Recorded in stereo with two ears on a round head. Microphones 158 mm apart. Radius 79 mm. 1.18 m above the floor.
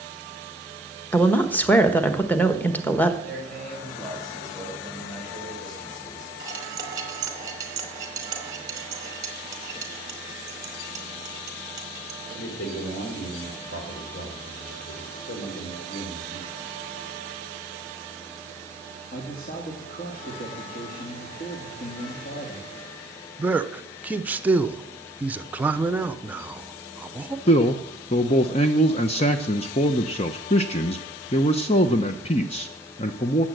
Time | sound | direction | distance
1.1 | a woman speaking | 10° left (ahead or behind) | 1.3 m
3.2 | a man speaking | centre (ahead or behind) | 8.5 m
6.4 | cutlery clinking | 20° right (ahead or behind) | 2.5 m
12.4 | a man speaking | 55° left (ahead or behind) | 3 m
19.1 | a man speaking | 50° left (ahead or behind) | 2.5 m
23.4 | a man speaking | 10° right (ahead or behind) | 0.8 m
27.5 | a man speaking | 35° left (ahead or behind) | 0.7 m